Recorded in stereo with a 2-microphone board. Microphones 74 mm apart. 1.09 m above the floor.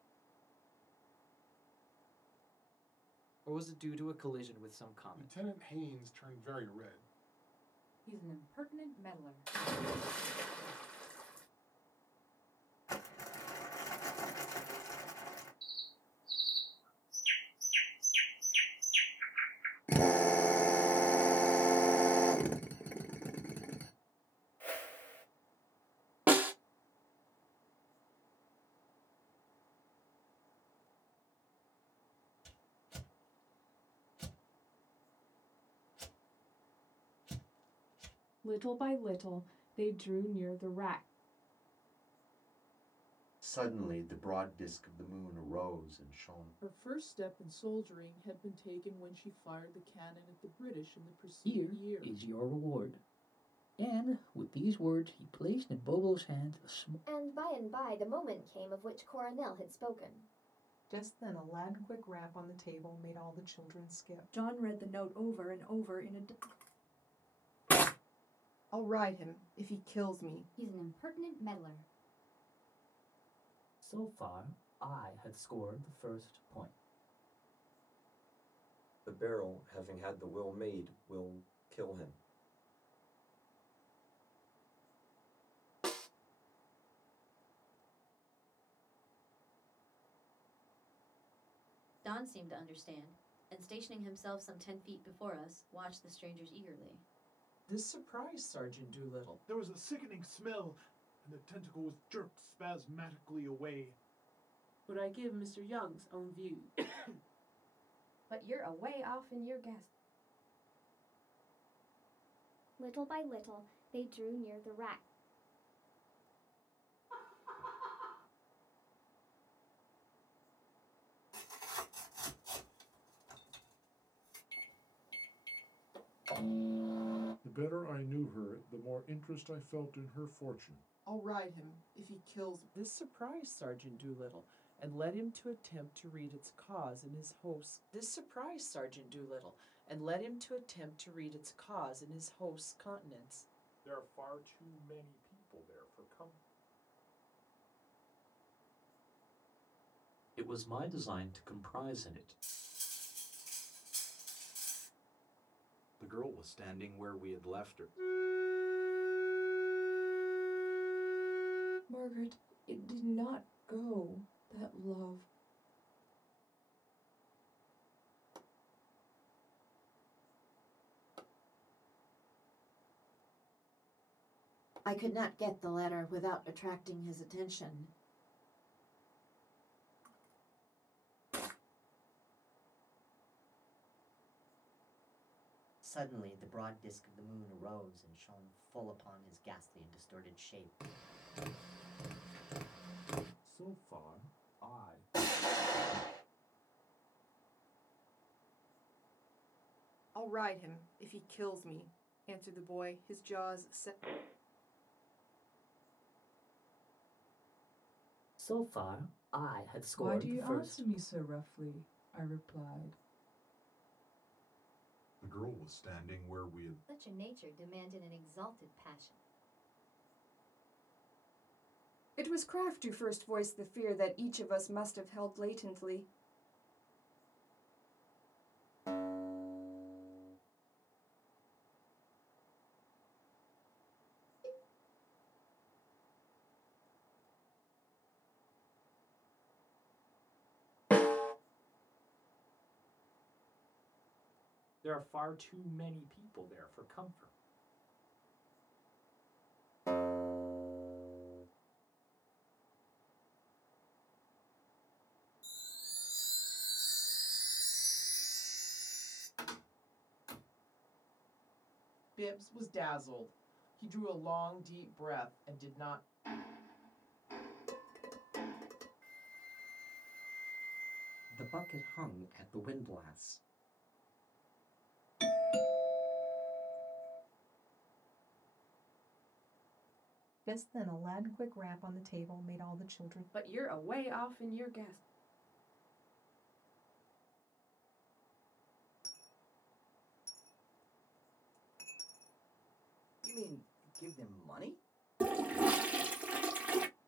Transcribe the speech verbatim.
Or was it due to a collision with some comet? Lieutenant Haynes turned very red. He's an impertinent meddler. Little by little, they drew near the wreck. Suddenly, the broad disk of the moon arose and shone. Her first step in soldiering had been taken when she fired the cannon at the British in the preceding year. Here is your reward. And, with these words, he placed in Bobo's hand a small... And by and by, the moment came of which Coronel had spoken. Just then, a loud, quick rap on the table made all the children skip. John read the note over and over in a... I'll ride him, if he kills me. He's an impertinent meddler. So far, I had scored the first point. The barrel, having had the will made, will kill him. Don seemed to understand, and stationing himself some ten feet before us, watched the strangers eagerly. This surprised Sergeant Doolittle. There was a sickening smell, and the tentacle was jerked spasmodically away. But I give Mister Young's own view. But you're away off in your guess. Little by little, they drew near the wreck. The better I knew her, the more interest I felt in her fortune. I'll ride him, if he kills me. This surprised Sergeant Doolittle, and led him to attempt to read its cause in his host's... This surprised Sergeant Doolittle, and led him to attempt to read its cause in his host's countenance. There are far too many people there for comfort. It was my design to comprise in it. The girl was standing where we had left her. Margaret, it did not go, that love. I could not get the letter without attracting his attention. Suddenly, the broad disk of the moon arose and shone full upon his ghastly and distorted shape. So far, I... I'll ride him, if he kills me, answered the boy, his jaws set... So far, I had scored. Why do you first... answer me so roughly? I replied. The girl was standing where we had... Such a nature demanded an exalted passion. It was Kraft who first voiced the fear that each of us must have held latently. There are far too many people there for comfort. Bibbs was dazzled. He drew a long, deep breath and did not... The bucket hung at the windlass. Just then, a loud and quick rap on the table made all the children... But you're away off in your guess. You mean give them money?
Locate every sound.
3.5 s a man speaking: 5° left (ahead or behind), 0.6 m
5.2 s a man speaking: 15° left (ahead or behind), 1.0 m
8.1 s a woman speaking: 30° left (ahead or behind), 1.2 m
9.5 s a splash: 15° left (ahead or behind), 0.8 m
12.9 s crumpling: 45° left (ahead or behind), 1.4 m
15.6 s a bird: 5° left (ahead or behind), 1.0 m
19.9 s a drill: 25° left (ahead or behind), 0.6 m
24.6 s a whoosh: 25° left (ahead or behind), 0.7 m
26.3 s a snare drum: 25° right (ahead or behind), 0.6 m
32.5 s a whoosh: centre (ahead or behind), 0.9 m
38.4 s a woman speaking: 15° left (ahead or behind), 1.1 m
43.4 s a man speaking: 15° left (ahead or behind), 1.0 m
46.6 s a woman speaking: 75° left (ahead or behind), 0.8 m
51.5 s a man speaking: 70° left (ahead or behind), 0.6 m
57.1 s a woman speaking: 55° left (ahead or behind), 1.2 m
60.9 s a woman speaking: 55° left (ahead or behind), 1.1 m
64.3 s a woman speaking: 25° left (ahead or behind), 0.9 m
66.4 s crushing: 25° left (ahead or behind), 0.6 m
68.7 s a woman speaking: 40° left (ahead or behind), 0.5 m
70.6 s a woman speaking: 65° left (ahead or behind), 1.2 m
73.8 s a man speaking: 60° left (ahead or behind), 1.4 m
79.1 s a man speaking: 40° left (ahead or behind), 1.2 m
85.8 s a snare drum: 10° left (ahead or behind), 0.5 m
92.0 s a woman speaking: 10° right (ahead or behind), 1.0 m
97.7 s a woman speaking: 75° left (ahead or behind), 1.6 m
99.5 s a man speaking: 15° right (ahead or behind), 0.6 m
104.9 s a woman speaking: centre (ahead or behind), 1.3 m
106.8 s a cough: 25° right (ahead or behind), 0.6 m
108.3 s a woman speaking: 40° right (ahead or behind), 1.1 m
112.8 s a woman speaking: 20° right (ahead or behind), 0.7 m
117.1 s laughter: centre (ahead or behind), 1.0 m
121.3 s tearing paper: 65° left (ahead or behind), 1.6 m
124.5 s a microwave: 65° left (ahead or behind), 0.7 m
127.4 s a man speaking: 35° left (ahead or behind), 0.6 m
131.1 s a woman speaking: 75° left (ahead or behind), 1.7 m
132.8 s a woman speaking: 25° right (ahead or behind), 0.5 m
137.9 s a woman speaking: 5° left (ahead or behind), 0.9 m
143.8 s a man speaking: 25° left (ahead or behind), 1.1 m
150.4 s a man speaking: 10° left (ahead or behind), 1.0 m
152.4 s cutlery clinking: 5° left (ahead or behind), 0.9 m
156.0 s a man speaking: centre (ahead or behind), 1.2 m
158.0 s a flute: 60° left (ahead or behind), 1.4 m
161.9 s a woman speaking: 70° left (ahead or behind), 1.3 m
168.3 s chopping: 70° right (ahead or behind), 0.6 m
174.8 s a woman speaking: 55° left (ahead or behind), 1.0 m
180.1 s crushing: 30° right (ahead or behind), 0.7 m
185.8 s a man speaking: 5° left (ahead or behind), 1.1 m
190.8 s tapping: 10° right (ahead or behind), 0.6 m
193.4 s a man speaking: 50° left (ahead or behind), 0.7 m
195.1 s an explosion: 60° left (ahead or behind), 1.5 m
200.2 s a woman speaking: 25° left (ahead or behind), 0.7 m
204.0 s a pop: 20° right (ahead or behind), 0.5 m
208.4 s a man speaking: 70° left (ahead or behind), 1.3 m
210.0 s a woman speaking: 75° left (ahead or behind), 1.6 m
215.2 s a man speaking: 50° left (ahead or behind), 1.3 m
216.9 s a woman speaking: 30° right (ahead or behind), 0.9 m
222.2 s a woman speaking: 40° left (ahead or behind), 0.8 m
228.9 s a guitar: 45° left (ahead or behind), 0.6 m
234.4 s a cowbell: 80° left, 0.9 m
240.9 s a snare drum: 20° left (ahead or behind), 0.6 m
244.8 s a man speaking: centre (ahead or behind), 0.9 m
249.9 s a guitar: 50° left (ahead or behind), 1.1 m
255.4 s a chime: 60° left (ahead or behind), 1.7 m
259.4 s a cupboard door: 60° left (ahead or behind), 1.3 m
262.2 s a woman speaking: 70° left (ahead or behind), 1.8 m
266.2 s ticking: 35° left (ahead or behind), 1.3 m
267.7 s dishes clattering: 45° left (ahead or behind), 1.0 m
269.0 s a flute: 15° left (ahead or behind), 0.8 m
271.3 s a man speaking: 25° left (ahead or behind), 1.3 m
275.2 s a doorbell: 15° left (ahead or behind), 1.6 m
280.5 s a woman speaking: 40° right (ahead or behind), 0.7 m
283.3 s a woman speaking: 20° left (ahead or behind), 1.0 m
289.0 s a dropped coin: 35° left (ahead or behind), 0.7 m
293.2 s a man speaking: 65° left (ahead or behind), 1.2 m
295.2 s a toilet flushing: 20° right (ahead or behind), 0.6 m